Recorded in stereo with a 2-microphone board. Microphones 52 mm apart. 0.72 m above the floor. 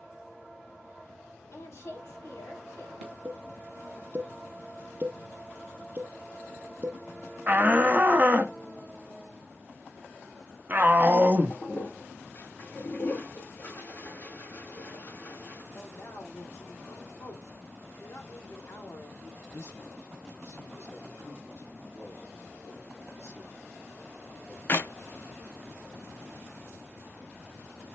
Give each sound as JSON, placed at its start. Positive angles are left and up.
{"t": 1.5, "sound": "a woman speaking", "side_deg": 70, "distance_m": 3.0}
{"t": 3.2, "sound": "a pop", "side_deg": -35, "distance_m": 0.7}
{"t": 7.5, "sound": "a shout", "side_deg": -30, "distance_m": 0.7}
{"t": 11.5, "sound": "a toilet flushing", "side_deg": 40, "distance_m": 1.1}
{"t": 15.7, "sound": "a man speaking", "side_deg": 60, "distance_m": 1.4}
{"t": 19.5, "sound": "a man speaking", "side_deg": 65, "distance_m": 2.5}
{"t": 24.7, "sound": "a clap", "side_deg": 45, "distance_m": 0.5}